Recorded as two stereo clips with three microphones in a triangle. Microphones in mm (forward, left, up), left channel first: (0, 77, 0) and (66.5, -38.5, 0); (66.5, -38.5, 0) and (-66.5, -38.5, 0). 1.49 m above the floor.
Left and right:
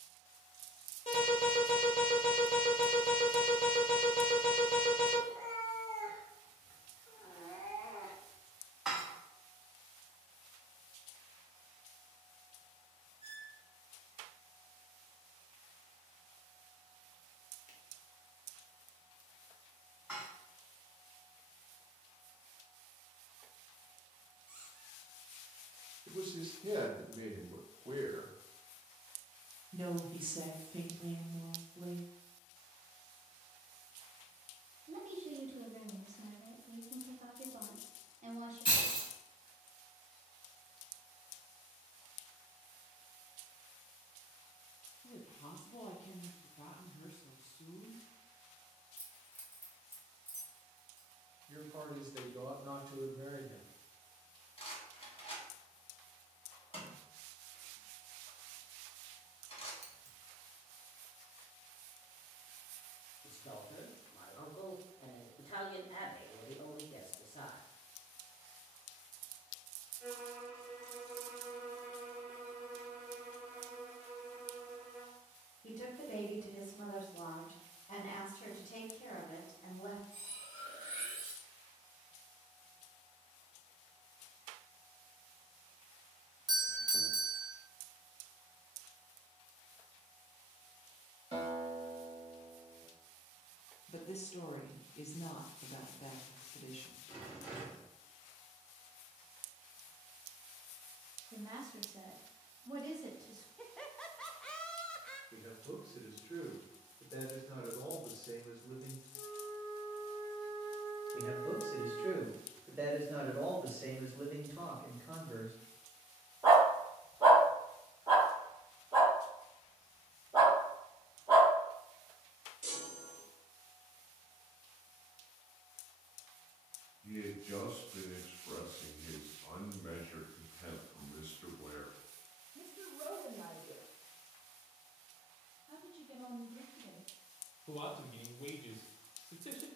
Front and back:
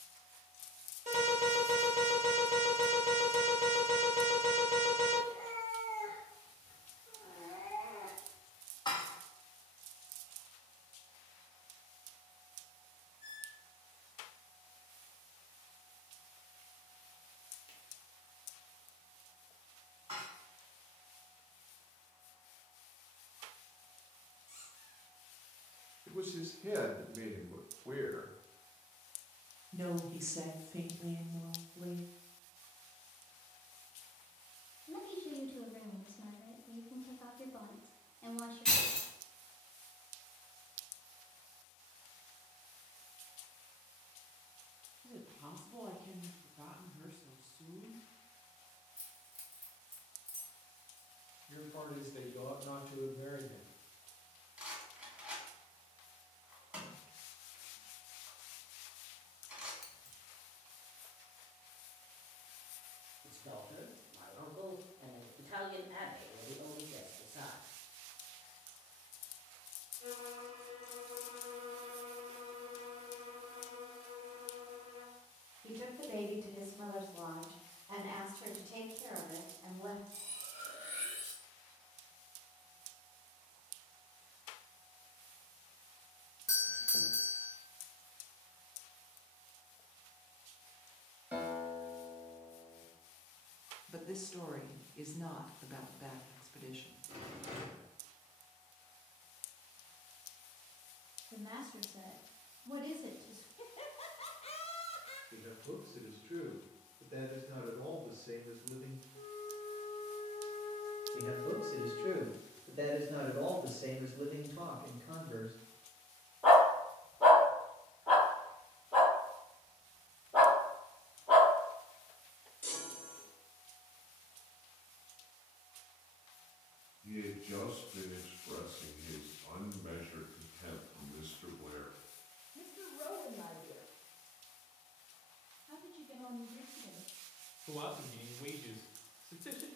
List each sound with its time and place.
1.1 s an alarm: 160° left, 1.1 m
5.3 s a cat meowing: 55° left, 1.2 m
8.8 s dishes clattering: 25° left, 0.6 m
13.2 s a squeak: 155° left, 1.1 m
17.7 s a finger snap: 50° right, 0.9 m
20.1 s dishes clattering: 140° right, 1.8 m
24.5 s a squeak: 15° left, 0.7 m
26.1 s a man speaking: 105° right, 0.7 m
29.7 s a woman speaking: 110° right, 0.8 m
34.9 s a woman speaking: 75° right, 0.9 m
38.6 s breaking glass: 85° left, 1.1 m
45.0 s a woman speaking: 105° left, 0.6 m
49.0 s keys jangling: 170° right, 1.0 m
51.5 s a man speaking: 5° right, 0.9 m
54.6 s a rattle: 105° left, 1.2 m
59.8 s scissors: 95° right, 0.8 m
63.2 s a man speaking: 155° left, 0.9 m
70.0 s a violin: 140° right, 0.8 m
75.6 s a woman speaking: 130° left, 1.0 m
80.1 s cutlery clinking: 160° left, 1.2 m
86.5 s a doorbell: 45° right, 0.6 m
91.3 s a guitar: 100° right, 1.3 m
93.9 s a woman speaking: 85° left, 0.6 m
97.1 s a rattle: 140° right, 1.2 m
101.3 s a woman speaking: 120° right, 0.8 m
103.6 s laughter: 35° left, 0.5 m
105.3 s a man speaking: 170° right, 1.0 m
109.2 s a flute: straight ahead, 0.7 m
111.1 s a man speaking: 135° right, 1.5 m
116.4 s a dog barking: 105° right, 1.3 m
122.6 s a chime: 75° right, 1.1 m
127.0 s a man speaking: 165° right, 1.1 m
132.6 s a woman speaking: 85° right, 0.6 m
135.7 s a woman speaking: 100° right, 0.6 m
137.7 s a man speaking: 80° left, 0.7 m